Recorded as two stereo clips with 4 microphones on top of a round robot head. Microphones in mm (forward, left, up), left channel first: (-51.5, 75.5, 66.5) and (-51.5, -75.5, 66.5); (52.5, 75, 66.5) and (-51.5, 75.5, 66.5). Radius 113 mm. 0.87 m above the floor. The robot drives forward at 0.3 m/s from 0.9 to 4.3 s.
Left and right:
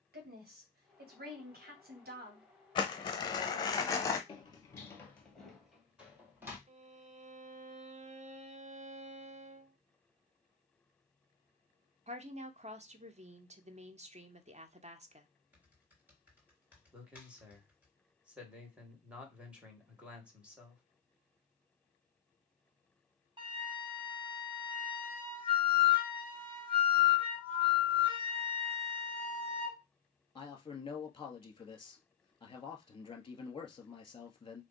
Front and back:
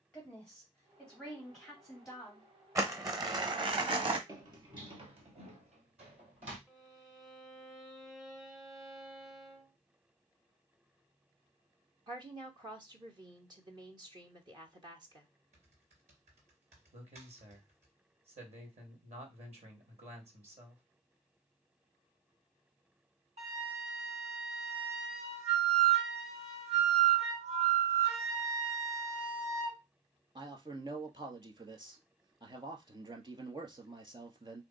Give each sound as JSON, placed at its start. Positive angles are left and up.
{"t": 0.1, "sound": "a woman speaking", "azimuth_deg": -85, "distance_m": 2.5}
{"t": 2.8, "sound": "crumpling", "azimuth_deg": 135, "distance_m": 0.8}
{"t": 4.3, "sound": "footsteps", "azimuth_deg": 140, "distance_m": 1.2}
{"t": 6.7, "sound": "a violin", "azimuth_deg": -90, "distance_m": 0.8}
{"t": 12.1, "sound": "a woman speaking", "azimuth_deg": -130, "distance_m": 0.9}
{"t": 15.5, "sound": "typing on a keyboard", "azimuth_deg": -170, "distance_m": 3.0}
{"t": 16.9, "sound": "a man speaking", "azimuth_deg": -175, "distance_m": 2.0}
{"t": 23.4, "sound": "a flute", "azimuth_deg": -150, "distance_m": 3.0}
{"t": 30.4, "sound": "a man speaking", "azimuth_deg": 145, "distance_m": 1.5}